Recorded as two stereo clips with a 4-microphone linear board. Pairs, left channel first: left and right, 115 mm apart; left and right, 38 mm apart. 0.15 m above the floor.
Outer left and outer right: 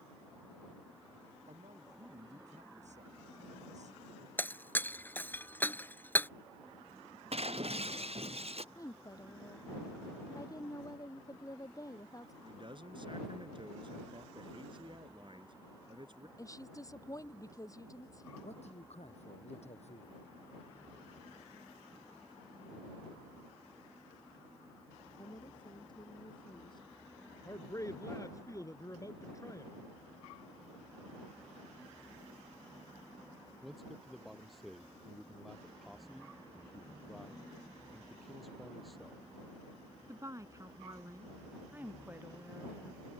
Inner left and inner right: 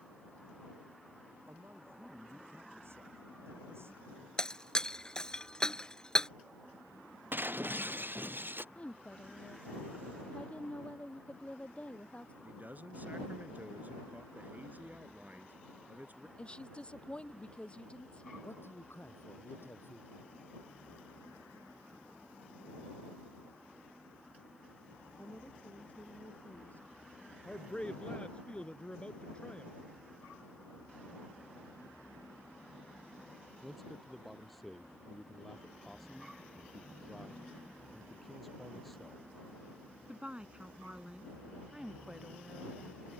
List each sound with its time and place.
1.5 s a man speaking: 80° right
4.4 s breaking glass: 20° left (ahead or behind)
7.3 s breaking glass: 60° right (ahead or behind)
8.8 s a woman speaking: 30° left (ahead or behind)
12.4 s a man speaking: 45° right (ahead or behind)
16.4 s a woman speaking: 30° left (ahead or behind)
18.4 s a man speaking: 70° left (ahead or behind)
25.2 s a woman speaking: 40° left (ahead or behind)
27.4 s a man speaking: 30° left (ahead or behind)
33.6 s a man speaking: centre (ahead or behind)
40.1 s a woman speaking: 30° right (ahead or behind)
41.7 s a woman speaking: 15° right (ahead or behind)